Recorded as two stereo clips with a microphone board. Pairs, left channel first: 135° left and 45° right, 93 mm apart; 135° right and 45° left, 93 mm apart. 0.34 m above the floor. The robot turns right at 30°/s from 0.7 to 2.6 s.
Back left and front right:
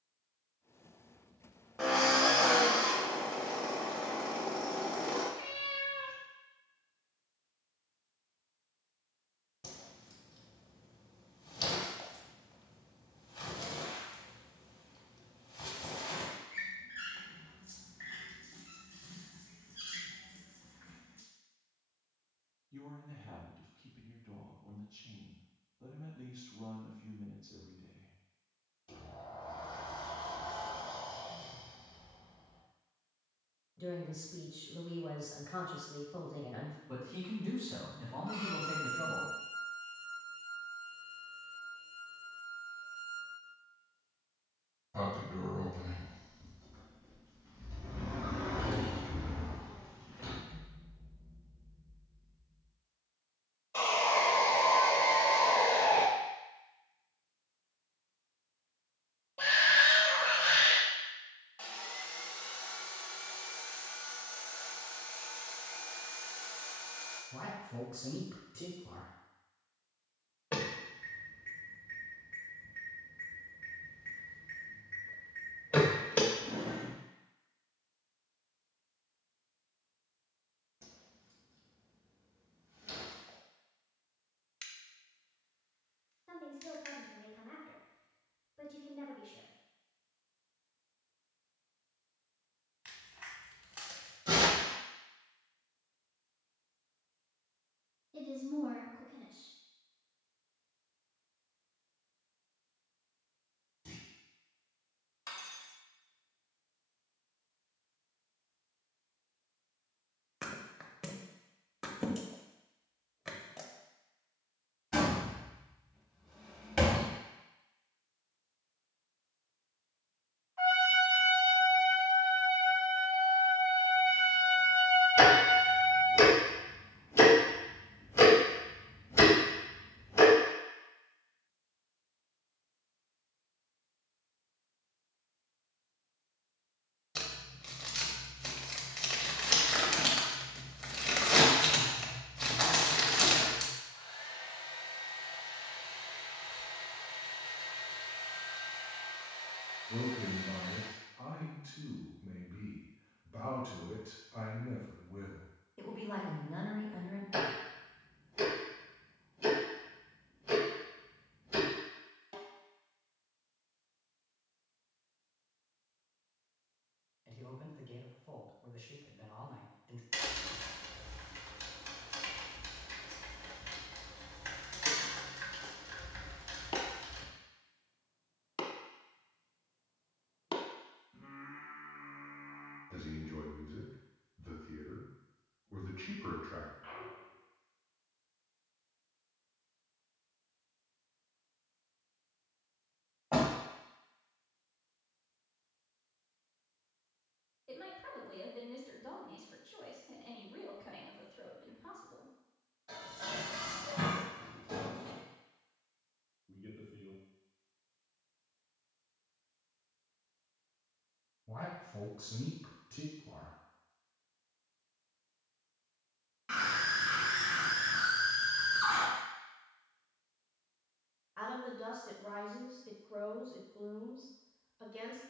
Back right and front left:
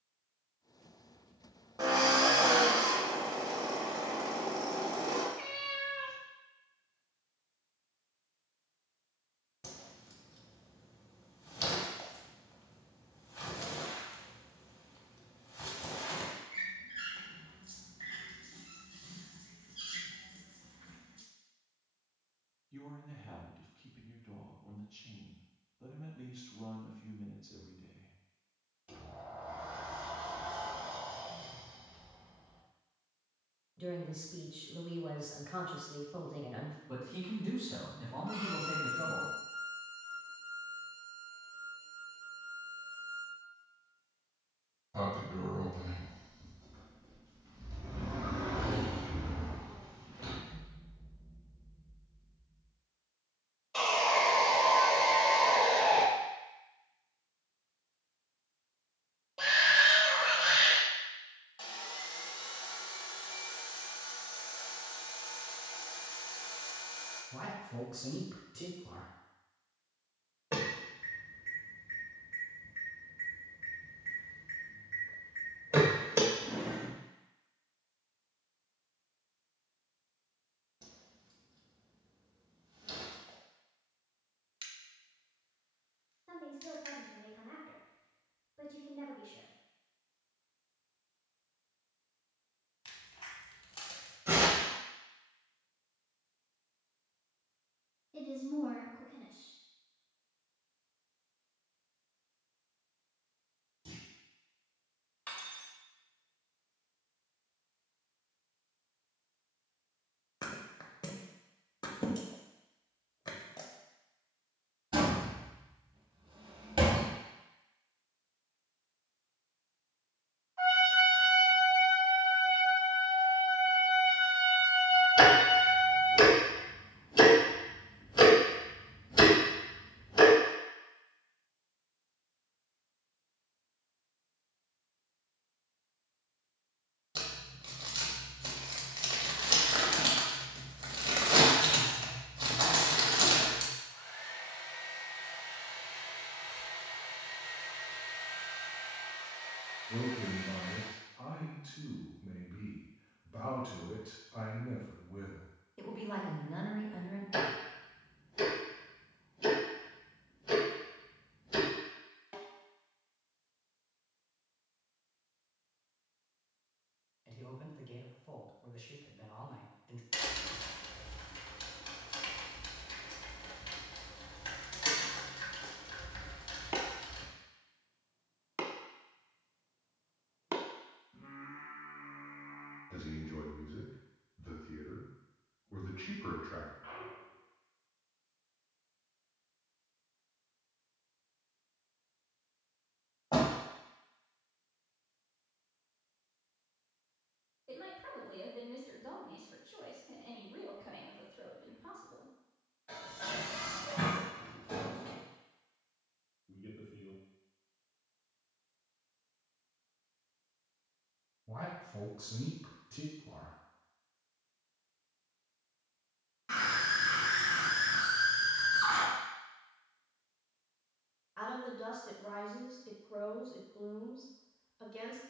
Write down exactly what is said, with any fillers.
You are in the habit of keeping your dog on the chain. Let him at least run a few minutes every day. During this speech, Louis was unconsciously folding an un- But he can do so, if only he will take the trouble. Pocket door opening. Close door. Black folks ain't particular. Something still pleasant may come after, but you can never be sure. It is more coquettish. Broken by it, I too may be. Bow to it, I never will. It will be like a nunnery under an... And he opened the gate of the fold, where the sheep had been all night, and... Does he enjoy music, the theater, or the cheaper attraction? It might probably have been Mister Dogby's for choice, had any real cutting of the throat been possible. We get the feel. Black folks ain't particular. Out of the dust it rises, it grows, it blooms, against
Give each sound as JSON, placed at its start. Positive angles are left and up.
{"t": 1.8, "sound": "a drill", "azimuth_deg": 40, "distance_m": 1.0}
{"t": 5.3, "sound": "a cat meowing", "azimuth_deg": 140, "distance_m": 0.7}
{"t": 9.6, "sound": "a whoosh", "azimuth_deg": 170, "distance_m": 0.9}
{"t": 16.5, "sound": "a squeak", "azimuth_deg": 20, "distance_m": 1.1}
{"t": 22.7, "sound": "a man speaking", "azimuth_deg": -45, "distance_m": 1.3}
{"t": 28.9, "sound": "a sliding door", "azimuth_deg": 115, "distance_m": 0.6}
{"t": 33.8, "sound": "a woman speaking", "azimuth_deg": 120, "distance_m": 1.1}
{"t": 36.9, "sound": "a man speaking", "azimuth_deg": 0, "distance_m": 1.6}
{"t": 38.3, "sound": "a violin", "azimuth_deg": 90, "distance_m": 0.6}
{"t": 44.9, "sound": "a sliding door", "azimuth_deg": 0, "distance_m": 1.2}
{"t": 50.5, "sound": "an explosion", "azimuth_deg": -55, "distance_m": 0.5}
{"t": 53.7, "sound": "sawing", "azimuth_deg": 145, "distance_m": 0.6}
{"t": 59.4, "sound": "a shout", "azimuth_deg": 115, "distance_m": 0.8}
{"t": 61.6, "sound": "sawing", "azimuth_deg": -155, "distance_m": 0.6}
{"t": 67.3, "sound": "a man speaking", "azimuth_deg": 135, "distance_m": 1.6}
{"t": 70.5, "sound": "an alarm", "azimuth_deg": 80, "distance_m": 0.7}
{"t": 76.4, "sound": "a drawer", "azimuth_deg": -40, "distance_m": 0.9}
{"t": 80.8, "sound": "a whoosh", "azimuth_deg": 10, "distance_m": 1.0}
{"t": 84.6, "sound": "a crack", "azimuth_deg": 55, "distance_m": 0.6}
{"t": 86.3, "sound": "a woman speaking", "azimuth_deg": 35, "distance_m": 1.6}
{"t": 92.8, "sound": "a crack", "azimuth_deg": -120, "distance_m": 0.8}
{"t": 94.3, "sound": "tearing paper", "azimuth_deg": -15, "distance_m": 0.6}
{"t": 98.1, "sound": "a woman speaking", "azimuth_deg": -55, "distance_m": 2.0}
{"t": 103.8, "sound": "a clunk", "azimuth_deg": 60, "distance_m": 1.0}
{"t": 105.3, "sound": "cutlery clinking", "azimuth_deg": 155, "distance_m": 0.6}
{"t": 110.4, "sound": "a thud", "azimuth_deg": -130, "distance_m": 0.5}
{"t": 114.9, "sound": "a door slam", "azimuth_deg": 50, "distance_m": 1.0}
{"t": 120.6, "sound": "a trumpet", "azimuth_deg": 0, "distance_m": 1.6}
{"t": 125.2, "sound": "ticking", "azimuth_deg": -170, "distance_m": 0.8}
{"t": 137.2, "sound": "crumpling", "azimuth_deg": 50, "distance_m": 0.6}
{"t": 143.8, "sound": "a hair dryer", "azimuth_deg": 160, "distance_m": 0.9}
{"t": 149.9, "sound": "a man speaking", "azimuth_deg": -15, "distance_m": 1.2}
{"t": 155.8, "sound": "a woman speaking", "azimuth_deg": 165, "distance_m": 0.9}
{"t": 157.3, "sound": "ticking", "azimuth_deg": -100, "distance_m": 1.2}
{"t": 162.3, "sound": "a snare drum", "azimuth_deg": -25, "distance_m": 0.6}
{"t": 167.2, "sound": "a man speaking", "azimuth_deg": -70, "distance_m": 1.0}
{"t": 170.1, "sound": "a crack", "azimuth_deg": -105, "distance_m": 0.6}
{"t": 176.7, "sound": "chopping", "azimuth_deg": 105, "distance_m": 0.5}
{"t": 181.1, "sound": "singing", "azimuth_deg": -130, "distance_m": 1.3}
{"t": 182.9, "sound": "a man speaking", "azimuth_deg": -85, "distance_m": 1.2}
{"t": 186.8, "sound": "a clunk", "azimuth_deg": 65, "distance_m": 0.9}
{"t": 193.3, "sound": "a door slam", "azimuth_deg": -115, "distance_m": 1.3}
{"t": 197.7, "sound": "a woman speaking", "azimuth_deg": 55, "distance_m": 1.6}
{"t": 202.9, "sound": "dishes clattering", "azimuth_deg": -65, "distance_m": 1.5}
{"t": 206.5, "sound": "a man speaking", "azimuth_deg": -85, "distance_m": 1.4}
{"t": 211.5, "sound": "a man speaking", "azimuth_deg": 80, "distance_m": 1.7}
{"t": 216.5, "sound": "a scream", "azimuth_deg": -115, "distance_m": 1.7}
{"t": 221.4, "sound": "a woman speaking", "azimuth_deg": -70, "distance_m": 0.9}